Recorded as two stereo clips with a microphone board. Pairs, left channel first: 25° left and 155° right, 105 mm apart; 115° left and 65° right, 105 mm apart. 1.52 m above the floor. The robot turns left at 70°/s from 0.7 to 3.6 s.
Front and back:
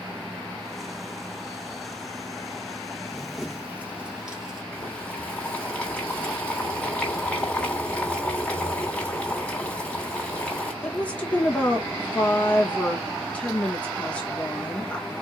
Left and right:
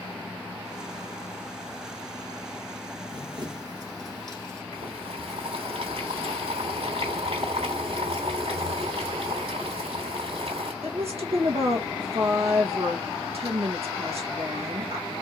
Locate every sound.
3.1 s running footsteps: 55° right, 2 m; by 4.6 s 75° right, 1.7 m
4.7 s boiling: 55° right, 3 m
10.8 s a woman speaking: 55° right, 2 m